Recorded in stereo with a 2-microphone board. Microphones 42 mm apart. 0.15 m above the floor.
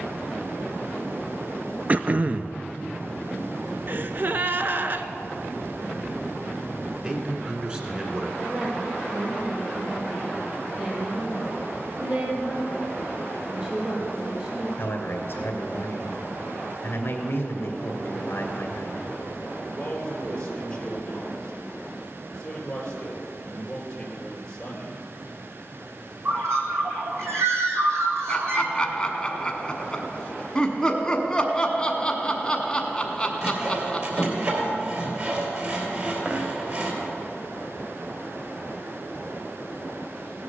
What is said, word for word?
They don't understand what it However, it's everyone, and I might reasonably hope to rely on them. Well, listen to your words. So you are still, and won't take your own son.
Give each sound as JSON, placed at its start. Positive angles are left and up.
{"t": 1.9, "sound": "throat clearing", "side_deg": -35, "distance_m": 0.6}
{"t": 3.9, "sound": "a gasp", "side_deg": -50, "distance_m": 0.7}
{"t": 7.0, "sound": "a man speaking", "side_deg": -25, "distance_m": 1.6}
{"t": 8.4, "sound": "a woman speaking", "side_deg": -20, "distance_m": 5.0}
{"t": 14.8, "sound": "a man speaking", "side_deg": 50, "distance_m": 2.5}
{"t": 19.7, "sound": "a man speaking", "side_deg": 20, "distance_m": 3.5}
{"t": 26.2, "sound": "a bird", "side_deg": -70, "distance_m": 1.9}
{"t": 28.3, "sound": "laughter", "side_deg": 15, "distance_m": 1.1}
{"t": 33.4, "sound": "sawing", "side_deg": -45, "distance_m": 3.5}
{"t": 36.2, "sound": "a dropped coin", "side_deg": -45, "distance_m": 3.0}